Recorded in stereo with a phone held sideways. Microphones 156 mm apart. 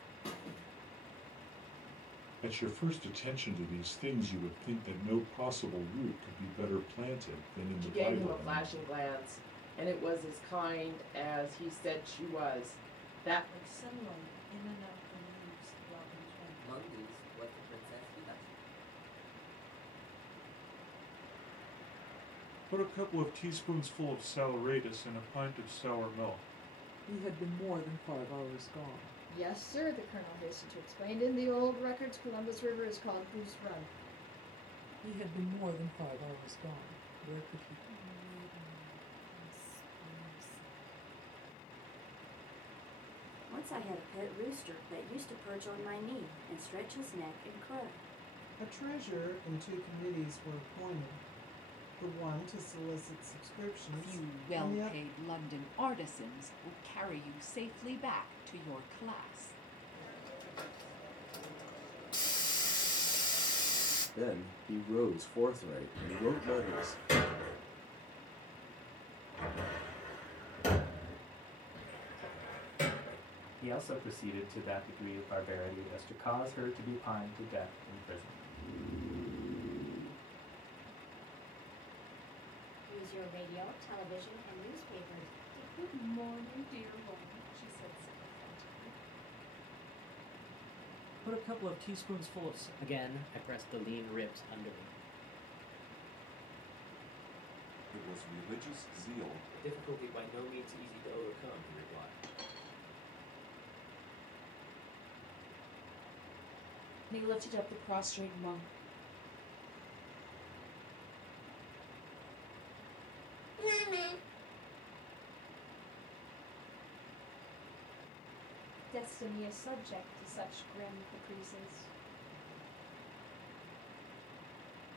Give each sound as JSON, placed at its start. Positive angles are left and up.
{"t": 0.2, "sound": "a squeak", "side_deg": 40, "distance_m": 1.3}
{"t": 2.4, "sound": "a man speaking", "side_deg": -45, "distance_m": 0.9}
{"t": 7.8, "sound": "a woman speaking", "side_deg": 10, "distance_m": 0.9}
{"t": 13.5, "sound": "a woman speaking", "side_deg": 10, "distance_m": 1.1}
{"t": 16.6, "sound": "a man speaking", "side_deg": 30, "distance_m": 1.8}
{"t": 22.7, "sound": "a man speaking", "side_deg": 60, "distance_m": 0.8}
{"t": 27.1, "sound": "a woman speaking", "side_deg": 25, "distance_m": 0.5}
{"t": 29.3, "sound": "a woman speaking", "side_deg": 80, "distance_m": 0.7}
{"t": 35.0, "sound": "a woman speaking", "side_deg": -55, "distance_m": 0.5}
{"t": 37.9, "sound": "whispering", "side_deg": -25, "distance_m": 1.1}
{"t": 43.5, "sound": "a woman speaking", "side_deg": -10, "distance_m": 0.9}
{"t": 48.6, "sound": "a woman speaking", "side_deg": 75, "distance_m": 0.7}
{"t": 53.9, "sound": "a woman speaking", "side_deg": 50, "distance_m": 0.6}
{"t": 59.9, "sound": "a hiss", "side_deg": 30, "distance_m": 0.9}
{"t": 64.2, "sound": "a man speaking", "side_deg": 20, "distance_m": 0.6}
{"t": 66.0, "sound": "a cupboard door", "side_deg": 50, "distance_m": 1.2}
{"t": 71.8, "sound": "a cupboard door", "side_deg": 55, "distance_m": 0.9}
{"t": 73.6, "sound": "a man speaking", "side_deg": 35, "distance_m": 1.9}
{"t": 78.5, "sound": "snoring", "side_deg": 75, "distance_m": 1.4}
{"t": 82.9, "sound": "a woman speaking", "side_deg": 80, "distance_m": 1.3}
{"t": 85.8, "sound": "a woman speaking", "side_deg": 45, "distance_m": 1.3}
{"t": 91.2, "sound": "a man speaking", "side_deg": -30, "distance_m": 1.2}
{"t": 92.8, "sound": "a man speaking", "side_deg": 60, "distance_m": 0.5}
{"t": 97.9, "sound": "a man speaking", "side_deg": -30, "distance_m": 1.1}
{"t": 99.5, "sound": "a man speaking", "side_deg": 80, "distance_m": 1.3}
{"t": 102.2, "sound": "a dropped coin", "side_deg": -10, "distance_m": 0.8}
{"t": 107.1, "sound": "a woman speaking", "side_deg": 65, "distance_m": 0.9}
{"t": 113.6, "sound": "a child speaking", "side_deg": 35, "distance_m": 0.6}
{"t": 118.9, "sound": "a woman speaking", "side_deg": 70, "distance_m": 1.3}